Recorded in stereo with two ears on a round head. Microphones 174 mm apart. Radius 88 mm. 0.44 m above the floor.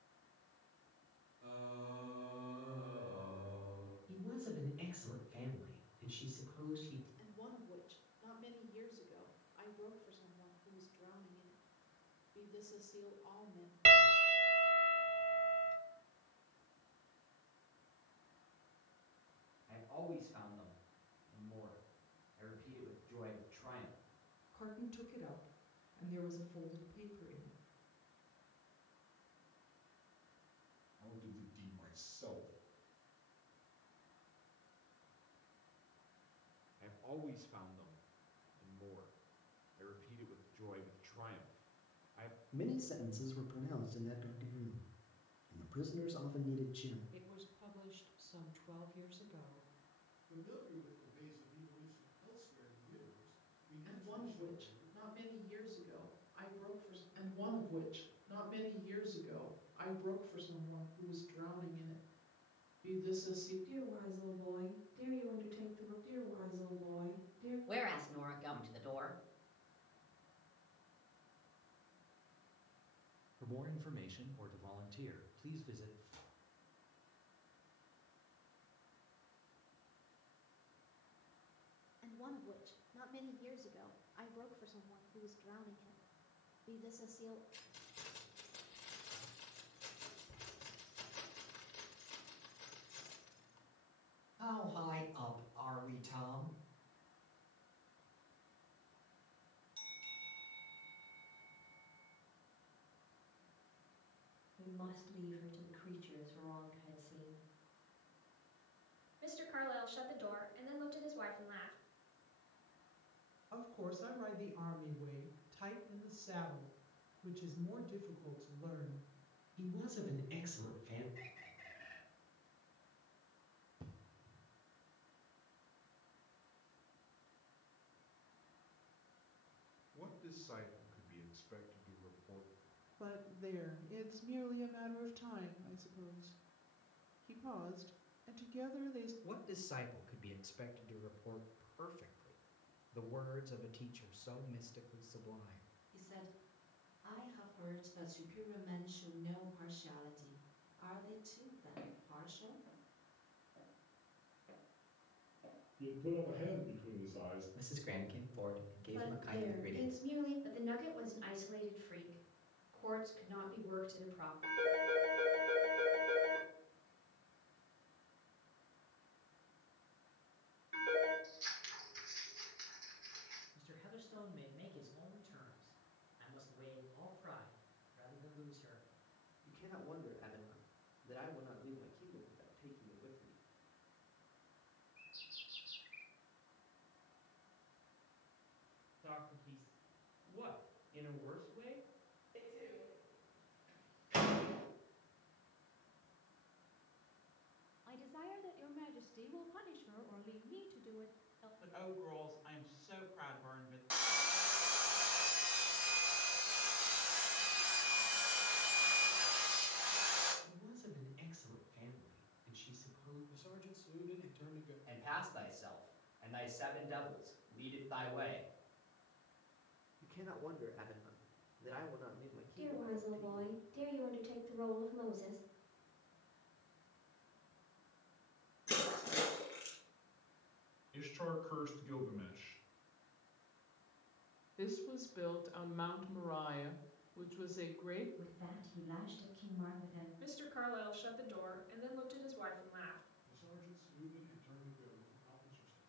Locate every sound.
1.4 s singing: 60° right (ahead or behind), 2 m
4.1 s a woman speaking: 10° right (ahead or behind), 2.5 m
7.2 s a woman speaking: 35° left (ahead or behind), 1.2 m
13.8 s a piano: 35° right (ahead or behind), 0.7 m
19.7 s a man speaking: 15° right (ahead or behind), 4.5 m
24.5 s a woman speaking: 35° left (ahead or behind), 1.7 m
31.0 s a man speaking: 20° right (ahead or behind), 3 m
36.8 s a man speaking: 40° right (ahead or behind), 0.9 m
42.5 s a man speaking: 30° left (ahead or behind), 1.0 m
47.1 s a woman speaking: 35° right (ahead or behind), 1.3 m
50.3 s a man speaking: 75° right (ahead or behind), 3.5 m
53.9 s a woman speaking: 70° right (ahead or behind), 4 m
57.1 s a woman speaking: 60° right (ahead or behind), 4 m
63.6 s a woman speaking: 65° right (ahead or behind), 3.5 m
66.0 s a woman speaking: 70° right (ahead or behind), 3.5 m
67.7 s a woman speaking: 5° right (ahead or behind), 1.9 m
73.4 s a man speaking: 20° right (ahead or behind), 0.7 m
76.0 s tearing paper: 75° right (ahead or behind), 4 m
82.0 s a woman speaking: 15° left (ahead or behind), 0.8 m
87.5 s keys jangling: 40° left (ahead or behind), 1.3 m
94.4 s a man speaking: 30° right (ahead or behind), 3.5 m
99.8 s a bell: 30° right (ahead or behind), 1.0 m
104.6 s a woman speaking: 10° left (ahead or behind), 3 m
109.2 s a woman speaking: 65° right (ahead or behind), 1.9 m
113.5 s a woman speaking: 30° right (ahead or behind), 2.0 m
119.6 s a woman speaking: 55° right (ahead or behind), 3 m
121.2 s a bird: centre (ahead or behind), 4.5 m
123.8 s an explosion: 25° right (ahead or behind), 0.6 m
129.9 s a man speaking: 10° left (ahead or behind), 1.2 m
133.0 s a woman speaking: 15° right (ahead or behind), 0.8 m
139.2 s a man speaking: 40° left (ahead or behind), 1.1 m
145.9 s a woman speaking: 55° right (ahead or behind), 3.5 m
151.8 s footsteps: 5° right (ahead or behind), 4 m; by 156.4 s 60° right (ahead or behind), 5.5 m
155.8 s a man speaking: 55° right (ahead or behind), 3.5 m
157.6 s a man speaking: 45° right (ahead or behind), 2.0 m
158.9 s a woman speaking: 45° right (ahead or behind), 3.5 m
160.4 s a woman speaking: 45° right (ahead or behind), 3 m
164.4 s a phone ringing: 35° right (ahead or behind), 4.5 m
171.2 s scissors: 65° right (ahead or behind), 2 m
173.6 s a man speaking: 60° right (ahead or behind), 2.5 m
179.4 s a man speaking: 20° left (ahead or behind), 1.4 m
185.0 s a bird: 10° right (ahead or behind), 1.4 m
189.0 s a man speaking: 45° right (ahead or behind), 2 m
192.3 s a door slam: 40° right (ahead or behind), 1.3 m
197.9 s a woman speaking: 10° left (ahead or behind), 1.0 m
201.6 s a woman speaking: centre (ahead or behind), 3.5 m
203.9 s sawing: 10° right (ahead or behind), 1.8 m
210.4 s a woman speaking: 60° right (ahead or behind), 2.5 m
213.3 s a man speaking: 30° left (ahead or behind), 1.3 m
214.9 s a man speaking: 20° right (ahead or behind), 3 m
220.0 s a man speaking: 15° right (ahead or behind), 1.3 m
222.6 s a woman speaking: 35° right (ahead or behind), 3.5 m
228.7 s crushing: 15° left (ahead or behind), 4 m
230.9 s a man speaking: centre (ahead or behind), 4 m
234.6 s a woman speaking: 15° left (ahead or behind), 1.2 m
238.2 s a woman speaking: 70° right (ahead or behind), 2.5 m
240.2 s a woman speaking: 55° right (ahead or behind), 2 m
243.3 s a man speaking: 35° right (ahead or behind), 4.5 m